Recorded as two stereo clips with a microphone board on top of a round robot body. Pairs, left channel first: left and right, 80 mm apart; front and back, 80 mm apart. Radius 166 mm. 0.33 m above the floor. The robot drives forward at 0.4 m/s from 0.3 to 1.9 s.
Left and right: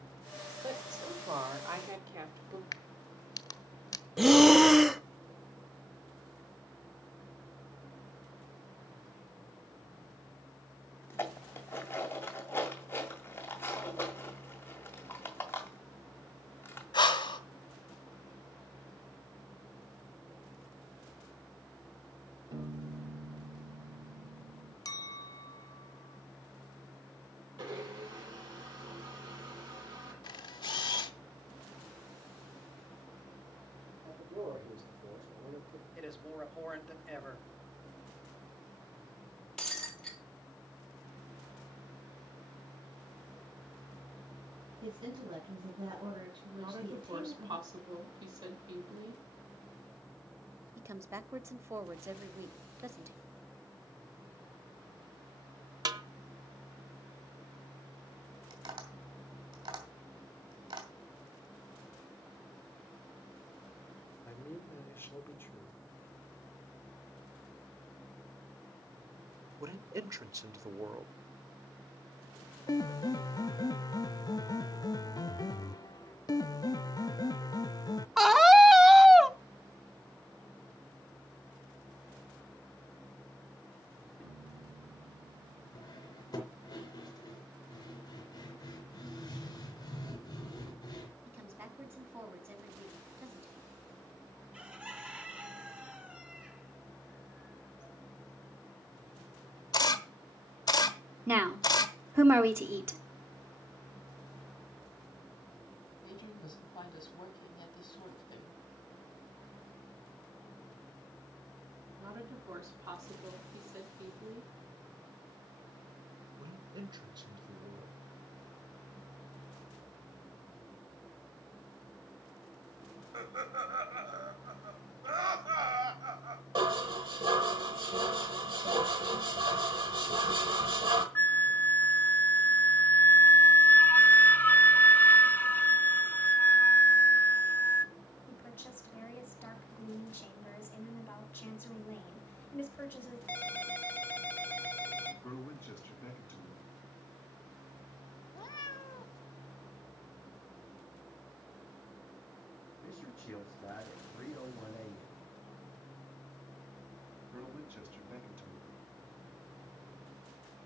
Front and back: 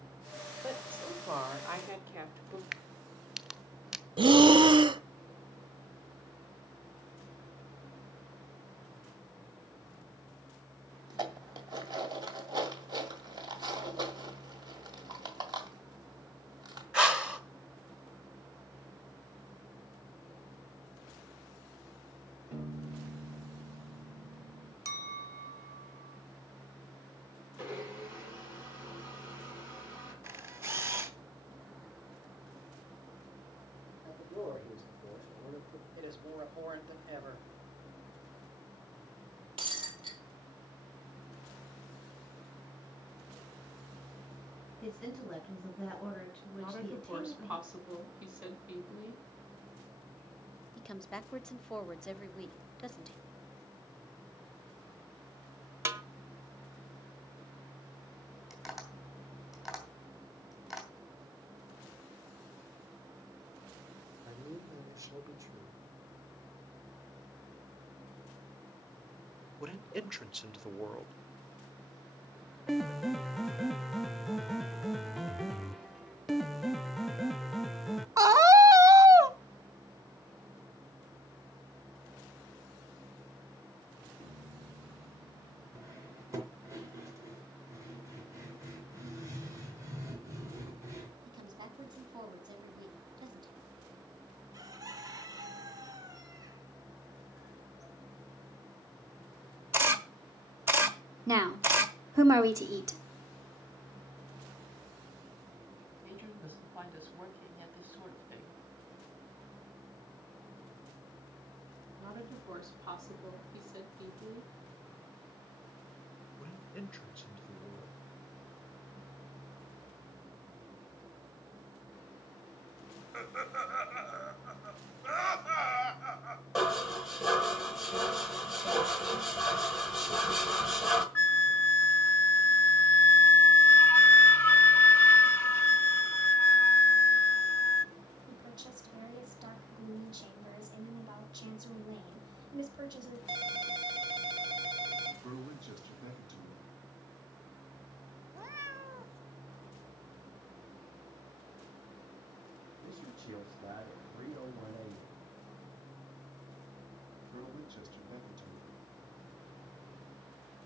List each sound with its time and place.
0.6 s a woman speaking: 110° right, 2.5 m; by 2.6 s 125° right, 3 m
2.7 s a crack: 100° left, 0.8 m
4.2 s breathing: 175° right, 0.6 m
11.1 s dishes clattering: 155° left, 2 m
16.9 s breathing: 100° left, 1.7 m
22.5 s a piano: 115° right, 5.5 m
24.9 s a clink: 130° left, 1.8 m
27.6 s a blender: 115° right, 5.5 m
30.2 s a camera shutter: 120° left, 0.6 m
34.0 s a man speaking: 110° right, 6.5 m
36.0 s a man speaking: 175° left, 2.5 m
39.6 s breaking glass: 175° left, 1.6 m
44.8 s a woman speaking: 80° right, 3.5 m
46.6 s a woman speaking: 105° right, 4.5 m
50.8 s a woman speaking: 75° right, 1.0 m
55.9 s a snare drum: 125° right, 1.0 m
58.5 s tapping: 90° right, 3.5 m
64.2 s a man speaking: 145° left, 1.9 m
69.6 s a man speaking: 100° right, 1.1 m
72.7 s a piano: 90° left, 0.6 m
78.2 s a scream: 175° right, 1.0 m
84.2 s a piano: 170° left, 5 m
85.8 s cutlery clinking: 130° left, 3.5 m
91.2 s a woman speaking: 155° right, 3.5 m
94.5 s a bird: 165° right, 1.5 m
99.7 s a camera shutter: 120° left, 1.4 m
101.3 s a woman speaking: 145° right, 1.8 m
106.0 s a woman speaking: 115° left, 3.5 m
112.0 s a woman speaking: 135° right, 5 m
116.4 s a man speaking: 75° right, 2.5 m
123.1 s laughter: 95° right, 3 m
126.5 s dishes clattering: 95° right, 2.0 m
131.2 s a flute: 45° left, 0.9 m
138.3 s a woman speaking: 160° left, 3.5 m
143.3 s a ringtone: 160° left, 1.2 m
145.2 s a man speaking: 155° left, 5.5 m
148.3 s a cat meowing: 125° left, 0.8 m
152.8 s a man speaking: 155° left, 4 m
157.3 s a man speaking: 155° right, 3 m